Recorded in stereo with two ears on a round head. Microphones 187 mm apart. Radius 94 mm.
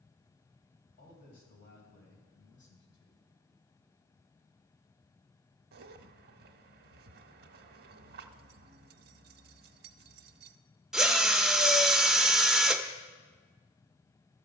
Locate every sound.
1.0 s a man speaking: 40° left (ahead or behind), 3 m; by 3.2 s 65° left (ahead or behind), 3.5 m
5.7 s a zipper: 50° right (ahead or behind), 0.6 m
10.9 s a drill: 5° right (ahead or behind), 0.6 m